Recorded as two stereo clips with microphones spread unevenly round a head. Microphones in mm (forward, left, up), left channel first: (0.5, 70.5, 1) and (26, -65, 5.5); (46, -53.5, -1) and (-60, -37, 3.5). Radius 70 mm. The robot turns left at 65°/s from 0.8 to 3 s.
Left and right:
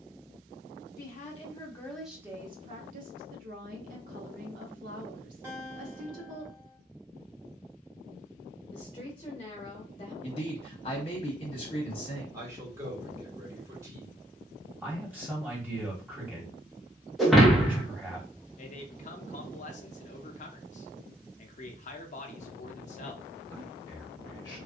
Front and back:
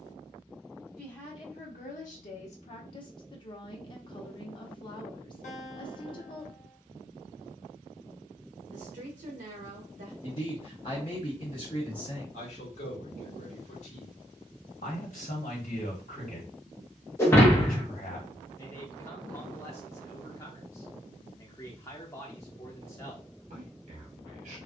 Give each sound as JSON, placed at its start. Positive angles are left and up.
{"t": 1.0, "sound": "a woman speaking", "azimuth_deg": 80, "distance_m": 0.9}
{"t": 5.4, "sound": "a guitar", "azimuth_deg": -5, "distance_m": 1.1}
{"t": 8.7, "sound": "a woman speaking", "azimuth_deg": 160, "distance_m": 0.6}
{"t": 10.2, "sound": "a man speaking", "azimuth_deg": 45, "distance_m": 0.9}
{"t": 12.3, "sound": "a man speaking", "azimuth_deg": -10, "distance_m": 1.3}
{"t": 14.8, "sound": "a man speaking", "azimuth_deg": 0, "distance_m": 1.4}
{"t": 17.2, "sound": "breaking glass", "azimuth_deg": 10, "distance_m": 0.8}
{"t": 18.6, "sound": "a man speaking", "azimuth_deg": 65, "distance_m": 0.6}
{"t": 23.5, "sound": "a man speaking", "azimuth_deg": 175, "distance_m": 0.8}